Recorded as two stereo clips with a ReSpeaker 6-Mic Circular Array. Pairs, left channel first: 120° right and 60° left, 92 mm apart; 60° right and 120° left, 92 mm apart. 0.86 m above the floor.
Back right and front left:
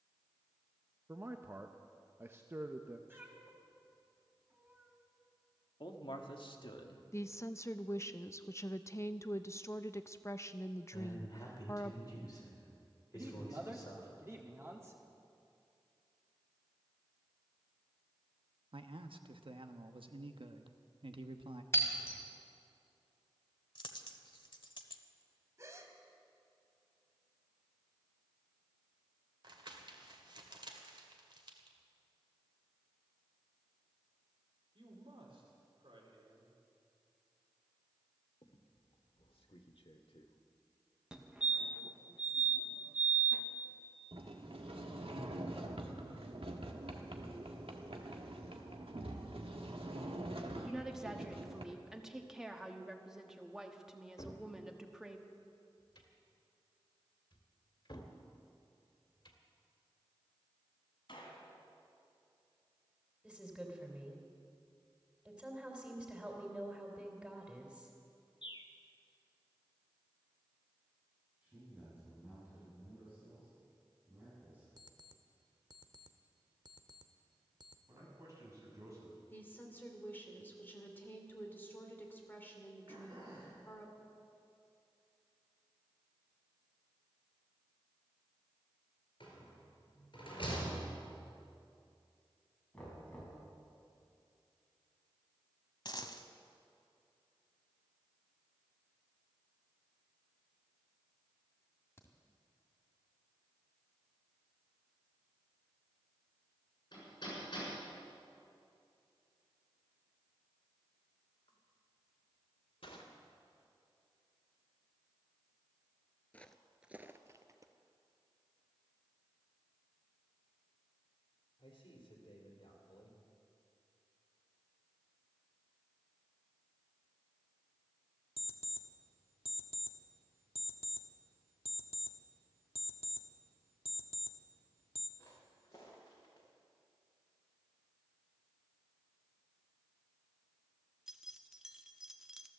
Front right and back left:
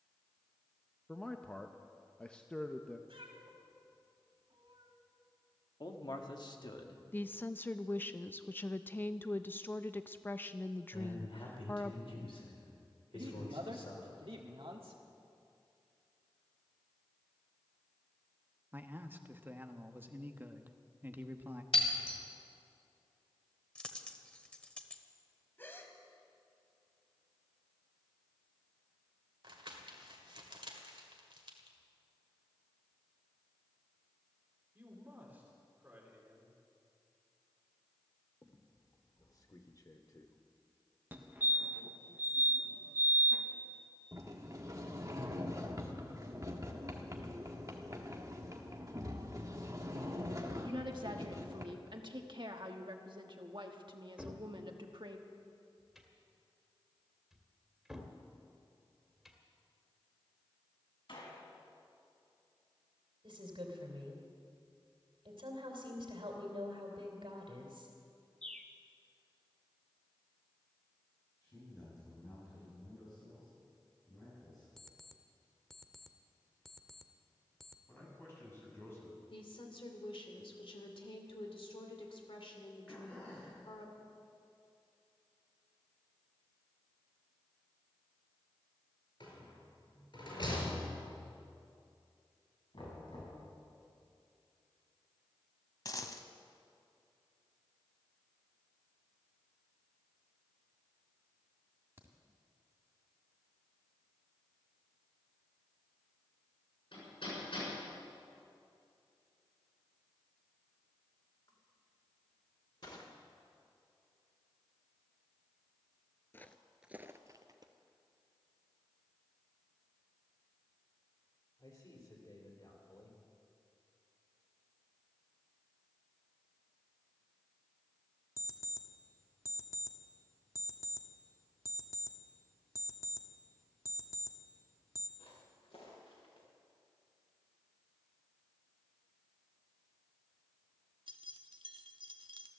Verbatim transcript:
For my part, I stared at the These censored wishes, which have attained to a distorted expression in the dream, are a Good evening, Mother. Good evening, Hans. I asked if the animal was any good, and he replied, You must, cried Adrian. Squeaky chair, too. Do not exaggerate, Philippe, and take care how you represent your wife to me as a woman of depraved. This is good for me. It somehow seems to help me know how big God is. Machine guns were mounted in windowsills. Miraculous. When I questioned Sir Joseph, These censored wishes, which have attained to a distorted expression in the dream, are a I see, said David doubtfully.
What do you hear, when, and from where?
1.1 s a man speaking: 10° left, 0.6 m
3.1 s a cat meowing: 130° left, 2.5 m
5.8 s a man speaking: 95° right, 1.4 m
7.1 s a woman speaking: 105° right, 0.6 m
10.9 s a man speaking: 75° right, 3.5 m
13.1 s a man speaking: 120° left, 1.7 m
18.7 s a man speaking: 55° left, 0.9 m
21.7 s breaking glass: 60° right, 1.9 m
23.8 s a dropped coin: 140° right, 1.1 m
25.6 s a gasp: 5° left, 1.5 m
29.4 s crumpling: 90° left, 1.9 m
34.8 s a man speaking: 50° left, 3 m
38.4 s a squeak: 110° right, 1.1 m
41.1 s a fire alarm: 120° left, 1.5 m
44.1 s a sliding door: 65° left, 1.4 m
50.6 s a woman speaking: 145° left, 1.2 m
54.2 s a cupboard door: 155° right, 1.8 m
61.1 s a gunshot: 85° right, 3.5 m
63.2 s a woman speaking: 140° left, 3 m
68.4 s a bird: 140° right, 1.1 m
71.4 s a man speaking: 15° right, 7 m
74.8 s an alarm clock: 25° left, 0.8 m
77.9 s a man speaking: 5° left, 6 m
79.3 s a woman speaking: 50° right, 2.5 m
82.9 s throat clearing: 15° left, 7.5 m
89.2 s a rattle: 90° right, 4.5 m
92.7 s knocking: 40° right, 6 m
95.8 s a dropped coin: 95° right, 1.0 m
102.0 s a crack: straight behind, 2 m
106.9 s hammering: 80° right, 7.5 m
111.5 s crushing: 100° right, 2 m
116.3 s footsteps: 75° right, 0.9 m; by 117.7 s 100° left, 1.3 m
121.6 s a man speaking: 100° right, 3.5 m
128.4 s an alarm clock: 115° right, 1.0 m
135.2 s footsteps: 65° right, 5 m; by 136.5 s 75° right, 5 m
141.1 s keys jangling: 145° left, 0.9 m